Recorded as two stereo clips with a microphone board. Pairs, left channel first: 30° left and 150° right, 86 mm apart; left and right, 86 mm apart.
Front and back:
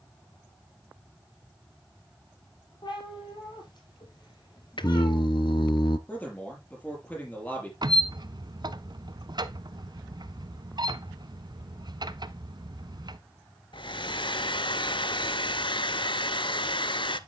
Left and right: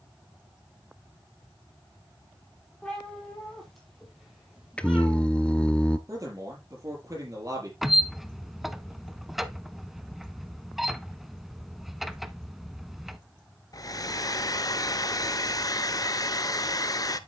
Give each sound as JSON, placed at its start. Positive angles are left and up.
{"t": 2.8, "sound": "a cat meowing", "azimuth_deg": 10, "distance_m": 4.5}
{"t": 4.8, "sound": "singing", "azimuth_deg": 10, "distance_m": 0.8}
{"t": 6.1, "sound": "a man speaking", "azimuth_deg": -40, "distance_m": 5.5}
{"t": 7.8, "sound": "a squeak", "azimuth_deg": 180, "distance_m": 0.7}
{"t": 13.7, "sound": "a hair dryer", "azimuth_deg": 45, "distance_m": 0.5}